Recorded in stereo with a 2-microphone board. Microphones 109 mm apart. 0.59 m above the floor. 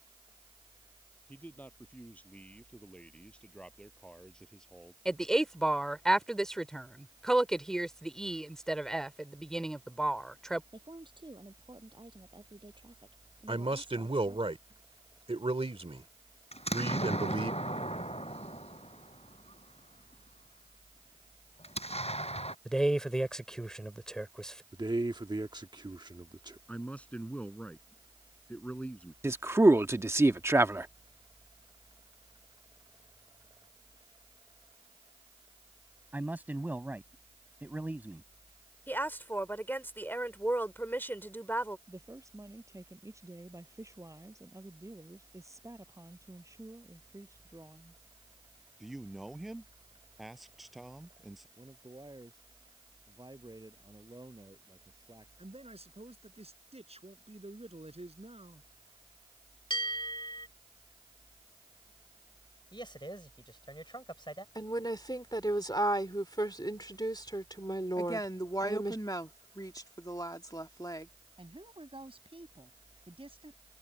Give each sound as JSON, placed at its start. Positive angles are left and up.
{"t": 1.3, "sound": "a man speaking", "side_deg": 15}
{"t": 5.0, "sound": "a woman speaking", "side_deg": 5}
{"t": 10.7, "sound": "a woman speaking", "side_deg": -50}
{"t": 13.5, "sound": "a man speaking", "side_deg": -65}
{"t": 16.5, "sound": "an explosion", "side_deg": 80}
{"t": 22.6, "sound": "a man speaking", "side_deg": 5}
{"t": 24.7, "sound": "a man speaking", "side_deg": -45}
{"t": 26.7, "sound": "a man speaking", "side_deg": 10}
{"t": 29.2, "sound": "a man speaking", "side_deg": -25}
{"t": 36.1, "sound": "a man speaking", "side_deg": -15}
{"t": 38.9, "sound": "a woman speaking", "side_deg": 20}
{"t": 41.9, "sound": "a woman speaking", "side_deg": -30}
{"t": 48.8, "sound": "a man speaking", "side_deg": 0}
{"t": 51.6, "sound": "a man speaking", "side_deg": -40}
{"t": 55.4, "sound": "a man speaking", "side_deg": -75}
{"t": 59.7, "sound": "a bell", "side_deg": 55}
{"t": 62.7, "sound": "a man speaking", "side_deg": 50}
{"t": 64.5, "sound": "a woman speaking", "side_deg": 40}
{"t": 68.0, "sound": "a woman speaking", "side_deg": 35}
{"t": 71.4, "sound": "a woman speaking", "side_deg": -60}